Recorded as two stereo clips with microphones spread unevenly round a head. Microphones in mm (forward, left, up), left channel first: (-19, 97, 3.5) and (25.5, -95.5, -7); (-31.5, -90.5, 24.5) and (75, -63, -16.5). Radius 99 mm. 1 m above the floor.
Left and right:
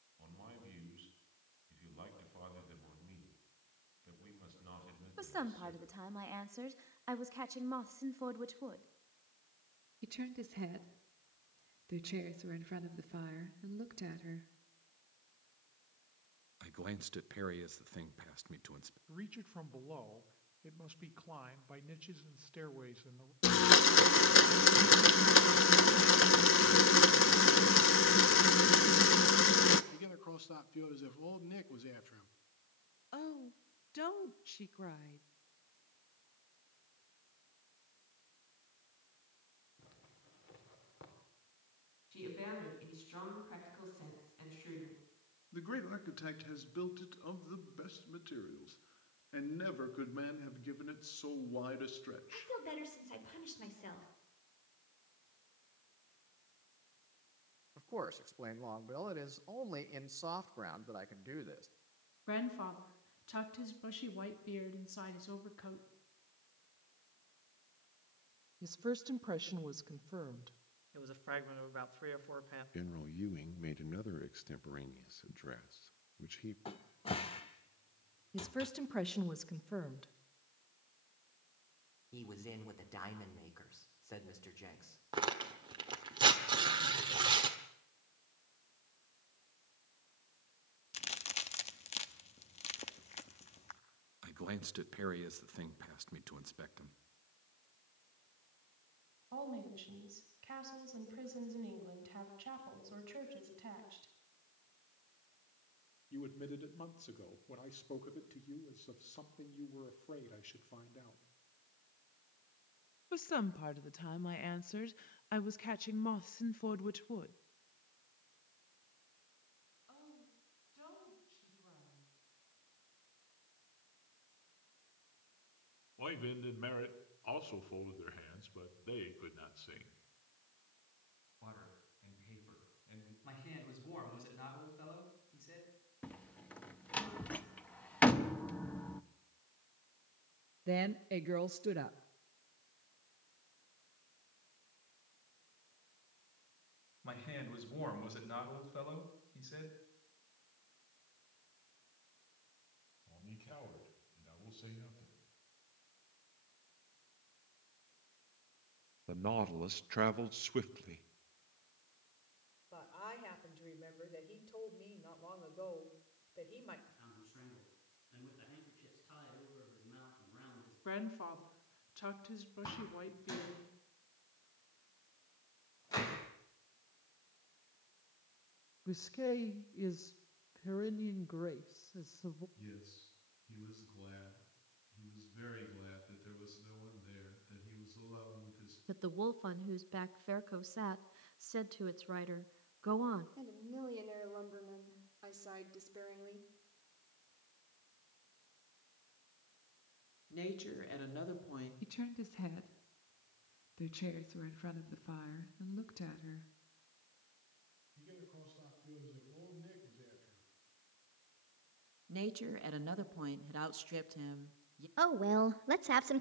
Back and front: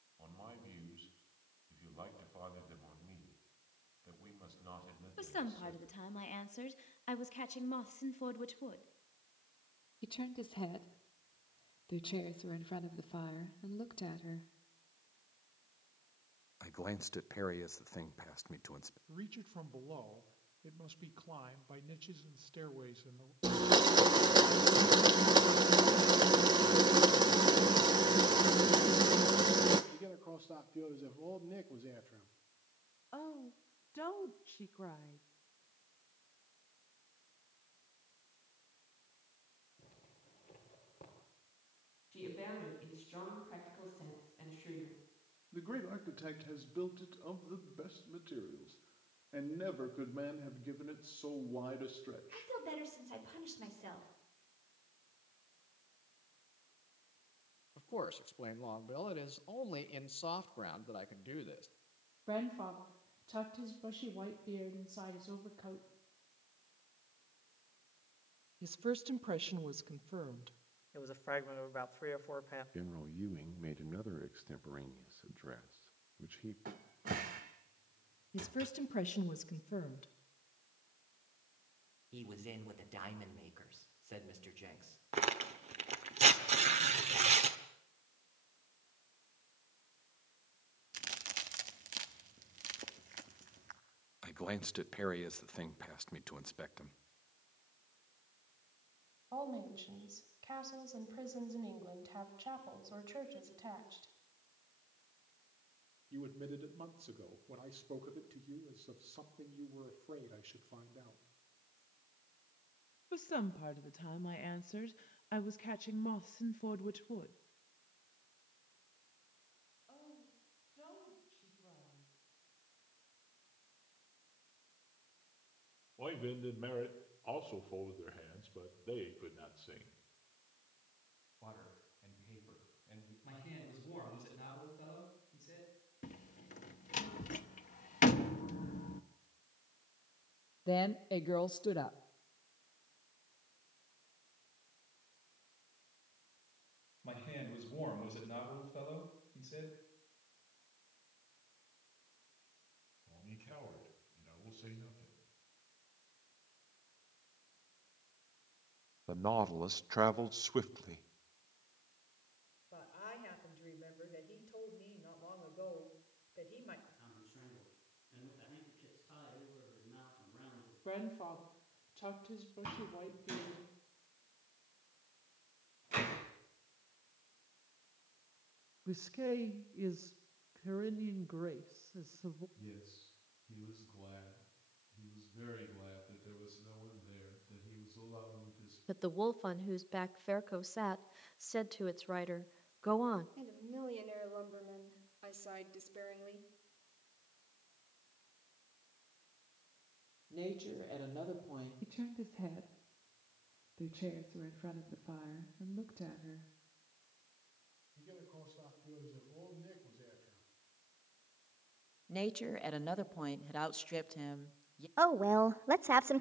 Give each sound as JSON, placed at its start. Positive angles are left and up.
{"t": 0.2, "sound": "a man speaking", "azimuth_deg": -30, "distance_m": 7.0}
{"t": 5.2, "sound": "a woman speaking", "azimuth_deg": -150, "distance_m": 1.4}
{"t": 10.0, "sound": "a woman speaking", "azimuth_deg": -115, "distance_m": 1.3}
{"t": 16.6, "sound": "a man speaking", "azimuth_deg": -90, "distance_m": 0.7}
{"t": 19.1, "sound": "a man speaking", "azimuth_deg": 5, "distance_m": 1.5}
{"t": 23.4, "sound": "a blender", "azimuth_deg": 90, "distance_m": 0.6}
{"t": 29.9, "sound": "a man speaking", "azimuth_deg": 95, "distance_m": 1.3}
{"t": 33.1, "sound": "a woman speaking", "azimuth_deg": 105, "distance_m": 0.7}
{"t": 39.8, "sound": "a zipper", "azimuth_deg": 140, "distance_m": 3.0}
{"t": 42.1, "sound": "a woman speaking", "azimuth_deg": 110, "distance_m": 8.0}
{"t": 45.5, "sound": "a man speaking", "azimuth_deg": 90, "distance_m": 2.5}
{"t": 52.3, "sound": "a woman speaking", "azimuth_deg": 50, "distance_m": 5.0}
{"t": 57.8, "sound": "a man speaking", "azimuth_deg": -135, "distance_m": 0.9}
{"t": 62.3, "sound": "a woman speaking", "azimuth_deg": 80, "distance_m": 2.5}
{"t": 68.6, "sound": "a woman speaking", "azimuth_deg": -5, "distance_m": 1.0}
{"t": 70.9, "sound": "a man speaking", "azimuth_deg": -95, "distance_m": 1.4}
{"t": 72.7, "sound": "a man speaking", "azimuth_deg": 70, "distance_m": 0.7}
{"t": 76.7, "sound": "a cupboard door", "azimuth_deg": 45, "distance_m": 1.1}
{"t": 78.3, "sound": "a woman speaking", "azimuth_deg": -165, "distance_m": 1.2}
{"t": 82.1, "sound": "a man speaking", "azimuth_deg": 25, "distance_m": 3.5}
{"t": 85.1, "sound": "tearing paper", "azimuth_deg": -10, "distance_m": 1.5}
{"t": 90.9, "sound": "a crack", "azimuth_deg": 45, "distance_m": 0.9}
{"t": 94.2, "sound": "a man speaking", "azimuth_deg": -75, "distance_m": 0.9}
{"t": 99.3, "sound": "a woman speaking", "azimuth_deg": -30, "distance_m": 6.0}
{"t": 106.1, "sound": "a man speaking", "azimuth_deg": 45, "distance_m": 2.0}
{"t": 113.1, "sound": "a woman speaking", "azimuth_deg": 150, "distance_m": 0.5}
{"t": 119.9, "sound": "a woman speaking", "azimuth_deg": 115, "distance_m": 6.0}
{"t": 126.0, "sound": "a man speaking", "azimuth_deg": 100, "distance_m": 2.0}
{"t": 131.4, "sound": "a man speaking", "azimuth_deg": 105, "distance_m": 5.5}
{"t": 133.2, "sound": "a man speaking", "azimuth_deg": 155, "distance_m": 8.0}
{"t": 136.0, "sound": "a door slam", "azimuth_deg": -175, "distance_m": 0.8}
{"t": 140.7, "sound": "a woman speaking", "azimuth_deg": -105, "distance_m": 0.6}
{"t": 147.0, "sound": "a man speaking", "azimuth_deg": 135, "distance_m": 5.5}
{"t": 153.1, "sound": "a man speaking", "azimuth_deg": 35, "distance_m": 7.0}
{"t": 159.1, "sound": "a man speaking", "azimuth_deg": -35, "distance_m": 0.9}
{"t": 162.7, "sound": "a woman speaking", "azimuth_deg": 170, "distance_m": 3.5}
{"t": 166.9, "sound": "a man speaking", "azimuth_deg": 110, "distance_m": 10.0}
{"t": 170.8, "sound": "a woman speaking", "azimuth_deg": 130, "distance_m": 2.5}
{"t": 172.6, "sound": "a door slam", "azimuth_deg": 30, "distance_m": 6.0}
{"t": 178.9, "sound": "a man speaking", "azimuth_deg": 30, "distance_m": 0.9}
{"t": 182.6, "sound": "a man speaking", "azimuth_deg": 85, "distance_m": 7.5}
{"t": 188.9, "sound": "a woman speaking", "azimuth_deg": -70, "distance_m": 0.9}
{"t": 193.4, "sound": "a woman speaking", "azimuth_deg": -5, "distance_m": 3.0}
{"t": 200.3, "sound": "a woman speaking", "azimuth_deg": 75, "distance_m": 3.0}
{"t": 201.8, "sound": "a woman speaking", "azimuth_deg": 90, "distance_m": 1.3}
{"t": 208.0, "sound": "a man speaking", "azimuth_deg": -30, "distance_m": 5.5}
{"t": 212.1, "sound": "a woman speaking", "azimuth_deg": -75, "distance_m": 1.3}
{"t": 215.0, "sound": "a woman speaking", "azimuth_deg": -45, "distance_m": 0.7}